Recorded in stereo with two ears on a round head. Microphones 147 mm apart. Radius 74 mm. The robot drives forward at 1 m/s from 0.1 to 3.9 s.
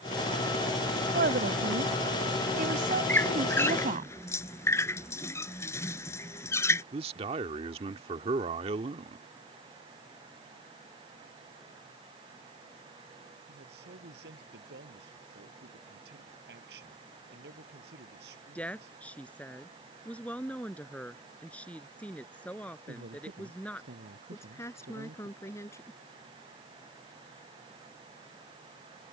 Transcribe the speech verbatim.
Totally. It was so pretty to look at. This diary is meant for her eye alone. I had so resented the dullness before people can take action and never considered it street. Death, she said, was well known to her, and she had seen it so often that it was not. It's past my comprehension.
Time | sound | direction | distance
1.1 | a woman speaking | 75° right (ahead or behind) | ?
3.1 | a squeak | 10° left (ahead or behind) | ?
6.9 | a man speaking | 40° right (ahead or behind) | ?
13.5 | a man speaking | 80° right | ?
18.6 | a woman speaking | 10° left (ahead or behind) | ?
22.9 | a man speaking | 75° right (ahead or behind) | ?
24.3 | a woman speaking | 20° left (ahead or behind) | ?